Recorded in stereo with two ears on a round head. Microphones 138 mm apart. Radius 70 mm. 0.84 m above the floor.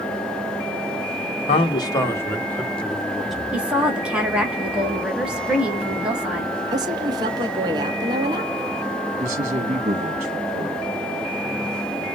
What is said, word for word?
Out of astonishment, he saw the cataract of the Golden River springing from the hillside. I simply felt like going out, and I went out. This is a Leibovitz report.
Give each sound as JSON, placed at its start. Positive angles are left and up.
{"t": 1.5, "sound": "a man speaking", "side_deg": 40, "distance_m": 0.8}
{"t": 3.5, "sound": "a woman speaking", "side_deg": -5, "distance_m": 1.6}
{"t": 6.7, "sound": "a woman speaking", "side_deg": -25, "distance_m": 0.8}
{"t": 9.2, "sound": "a man speaking", "side_deg": -50, "distance_m": 1.2}